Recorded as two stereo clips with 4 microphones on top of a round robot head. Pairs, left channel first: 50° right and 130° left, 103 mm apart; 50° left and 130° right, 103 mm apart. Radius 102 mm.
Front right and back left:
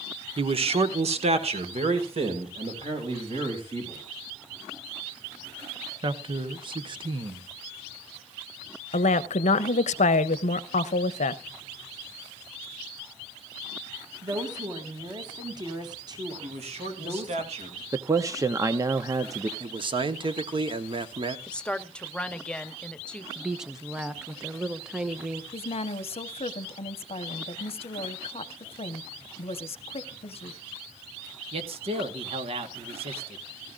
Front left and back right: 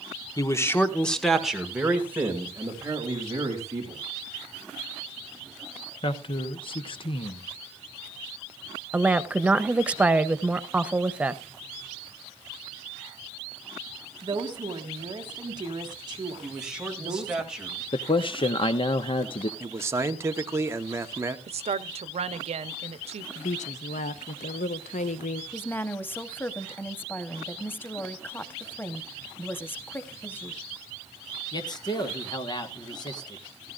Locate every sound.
0.4 s a man speaking: 105° left, 1.2 m; by 4.0 s 170° left, 3.5 m
6.0 s a man speaking: 90° left, 1.0 m
8.9 s a woman speaking: 50° right, 0.7 m
14.2 s a woman speaking: straight behind, 1.8 m
16.4 s a man speaking: 145° left, 3 m
17.9 s a man speaking: 75° left, 0.7 m
19.6 s a man speaking: 165° left, 1.1 m
21.5 s a woman speaking: 130° right, 0.9 m
23.4 s a woman speaking: 45° left, 0.6 m
25.5 s a woman speaking: 25° right, 1.0 m
31.5 s a man speaking: 100° left, 1.4 m